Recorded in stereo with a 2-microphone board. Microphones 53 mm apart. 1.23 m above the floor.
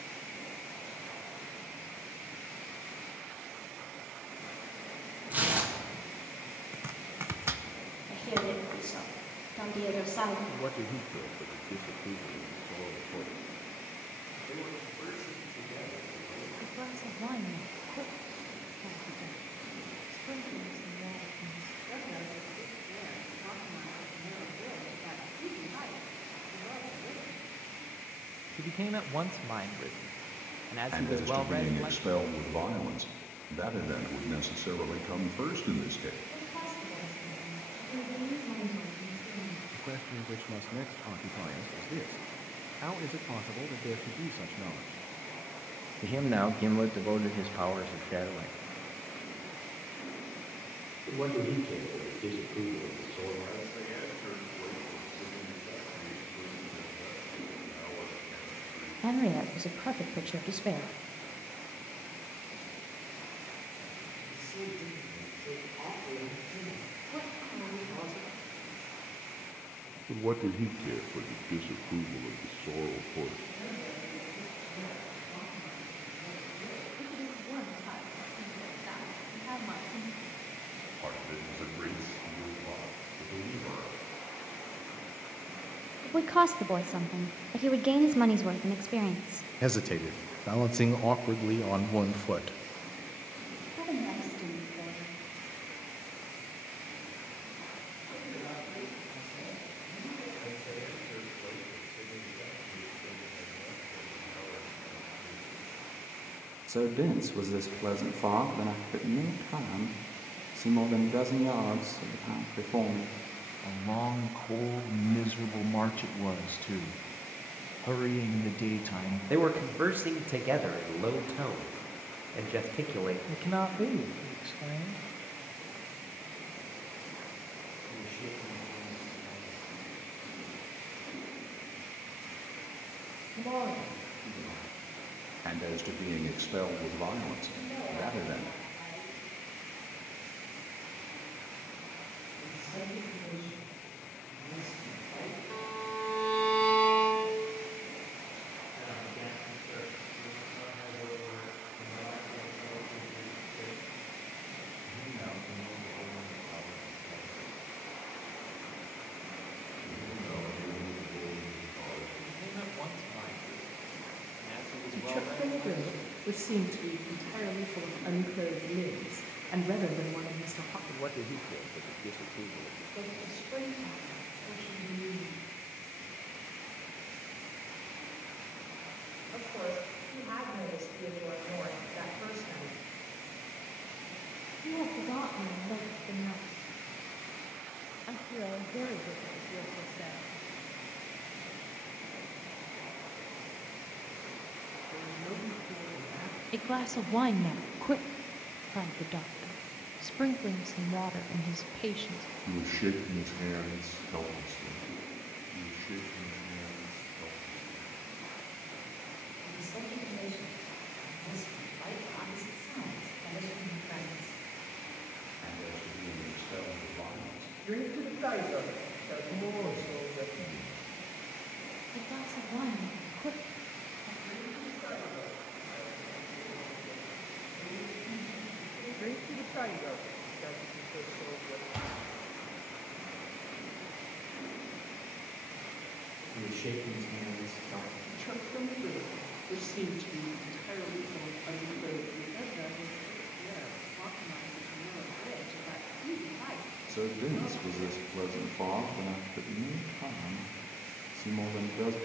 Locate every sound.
5.3 s tearing paper: 35° right (ahead or behind), 2.0 m
6.7 s chopping: 55° right (ahead or behind), 0.7 m
8.1 s a woman speaking: 25° left (ahead or behind), 3 m
10.5 s a man speaking: 55° left (ahead or behind), 0.6 m
14.5 s a man speaking: 80° left, 4 m
16.6 s a woman speaking: 50° right (ahead or behind), 1.0 m
21.9 s a woman speaking: 50° right (ahead or behind), 2.5 m
28.6 s a man speaking: 45° right (ahead or behind), 0.6 m
30.9 s a man speaking: 70° right (ahead or behind), 1.3 m
36.2 s a woman speaking: 55° left (ahead or behind), 4 m
39.7 s a man speaking: 40° right (ahead or behind), 0.6 m
46.0 s a man speaking: 25° right (ahead or behind), 0.7 m
51.1 s a man speaking: 15° right (ahead or behind), 2.5 m
53.5 s a man speaking: 75° left (ahead or behind), 3 m
59.0 s a woman speaking: 20° right (ahead or behind), 0.9 m
64.2 s a man speaking: 60° right (ahead or behind), 3 m
67.1 s a woman speaking: 25° right (ahead or behind), 3.5 m
70.1 s a man speaking: 30° right (ahead or behind), 0.6 m
73.5 s a woman speaking: 40° left (ahead or behind), 6.5 m
77.0 s a woman speaking: 25° right (ahead or behind), 2.5 m
81.0 s a man speaking: 45° right (ahead or behind), 2.5 m
86.0 s a woman speaking: 20° right (ahead or behind), 0.5 m
89.6 s a man speaking: 10° left (ahead or behind), 0.6 m
93.8 s a woman speaking: 15° right (ahead or behind), 3 m
98.1 s a man speaking: 40° left (ahead or behind), 7 m
100.4 s a man speaking: 75° left (ahead or behind), 4 m
106.7 s a man speaking: 80° right, 1.1 m
113.6 s a man speaking: 35° left (ahead or behind), 0.8 m
119.3 s a man speaking: 40° right (ahead or behind), 1.0 m
123.3 s a man speaking: 20° right (ahead or behind), 1.0 m
127.9 s a man speaking: 35° left (ahead or behind), 5.5 m
133.4 s a man speaking: 75° right (ahead or behind), 2.5 m
135.4 s a man speaking: 85° right, 1.2 m
137.4 s a woman speaking: 40° left (ahead or behind), 6 m
142.4 s a woman speaking: 70° left (ahead or behind), 7.5 m
145.5 s a violin: 25° left (ahead or behind), 1.1 m
148.8 s a man speaking: 65° left (ahead or behind), 3 m
154.8 s a man speaking: 55° right (ahead or behind), 2.5 m
159.8 s a man speaking: 75° left (ahead or behind), 4.5 m
162.2 s a man speaking: 5° left (ahead or behind), 2.5 m
164.9 s a woman speaking: 55° right (ahead or behind), 1.2 m
170.9 s a man speaking: 80° left, 0.7 m
172.9 s a woman speaking: 5° right (ahead or behind), 3.5 m
179.3 s a woman speaking: 80° right, 4.5 m
184.6 s a woman speaking: 85° left, 1.4 m
188.1 s a woman speaking: 25° left (ahead or behind), 0.9 m
194.9 s a man speaking: 50° right (ahead or behind), 2.0 m
196.5 s a woman speaking: 10° left (ahead or behind), 0.6 m
202.5 s a man speaking: 80° right, 1.1 m
205.5 s a man speaking: 55° right (ahead or behind), 1.4 m
209.4 s a woman speaking: 55° left (ahead or behind), 5.5 m
215.4 s a man speaking: 65° right (ahead or behind), 2.5 m
217.6 s a woman speaking: 75° right (ahead or behind), 3 m
219.3 s a man speaking: 30° left (ahead or behind), 1.2 m
221.9 s a woman speaking: 80° right, 2 m
224.2 s a woman speaking: 50° left (ahead or behind), 7 m
229.0 s a woman speaking: 50° left (ahead or behind), 1.2 m
231.7 s a gunshot: 15° right (ahead or behind), 3.5 m
236.3 s a man speaking: 85° right, 4 m
238.0 s a woman speaking: 15° left (ahead or behind), 2 m
242.3 s a woman speaking: centre (ahead or behind), 2 m
246.9 s a man speaking: 80° right, 1.7 m